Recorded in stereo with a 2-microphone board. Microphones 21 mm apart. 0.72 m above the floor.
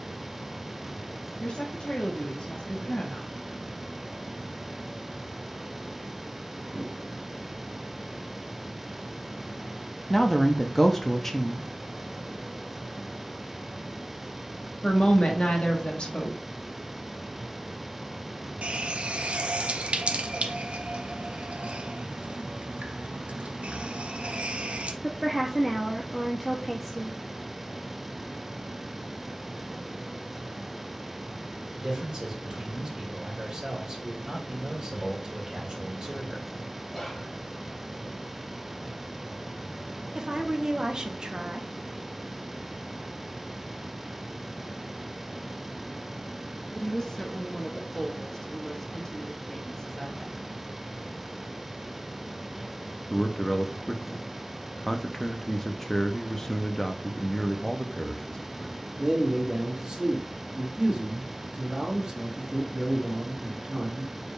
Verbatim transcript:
Your secretarial duties must be paramount. Now they're in the ghost watching. For a moment, neither of them spoke. Cook for half an hour or until pasty. Differences between these people and ourselves would not be noticeable to a casual observer. If I were you, I should try. He was certainly one of the oldest and most intimate acquaintances I had. The work developed quickly. Confraternities of charity were soon adopted in nearly all the parishes. Many lay down to sleep, refusing to allow themselves to think very long at a time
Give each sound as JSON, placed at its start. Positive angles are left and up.
{"t": 1.4, "sound": "a woman speaking", "side_deg": 45, "distance_m": 0.9}
{"t": 6.7, "sound": "a whoosh", "side_deg": -45, "distance_m": 2.5}
{"t": 10.1, "sound": "a woman speaking", "side_deg": 15, "distance_m": 0.5}
{"t": 14.8, "sound": "a woman speaking", "side_deg": 50, "distance_m": 1.1}
{"t": 18.6, "sound": "a running tap", "side_deg": -60, "distance_m": 0.5}
{"t": 25.0, "sound": "a woman speaking", "side_deg": -5, "distance_m": 0.7}
{"t": 31.7, "sound": "a man speaking", "side_deg": -35, "distance_m": 1.7}
{"t": 36.9, "sound": "whispering", "side_deg": 5, "distance_m": 1.3}
{"t": 40.1, "sound": "a woman speaking", "side_deg": -30, "distance_m": 0.8}
{"t": 46.8, "sound": "a woman speaking", "side_deg": 25, "distance_m": 0.9}
{"t": 53.1, "sound": "a man speaking", "side_deg": 20, "distance_m": 0.5}
{"t": 59.0, "sound": "a man speaking", "side_deg": -35, "distance_m": 1.4}